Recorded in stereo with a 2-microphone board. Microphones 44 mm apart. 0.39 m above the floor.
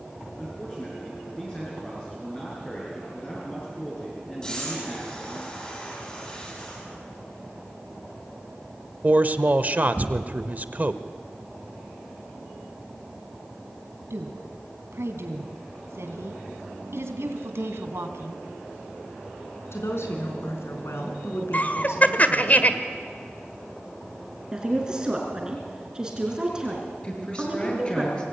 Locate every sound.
0.4 s a man speaking: 20° left (ahead or behind), 5.5 m
4.4 s breathing: 15° left (ahead or behind), 9.5 m
9.0 s a man speaking: 35° right (ahead or behind), 1.0 m
14.1 s a woman speaking: 70° right (ahead or behind), 3 m
19.7 s a woman speaking: 70° left (ahead or behind), 5 m
21.5 s laughter: 40° left (ahead or behind), 1.5 m
24.5 s a woman speaking: 15° right (ahead or behind), 4 m
27.0 s a woman speaking: 25° left (ahead or behind), 8 m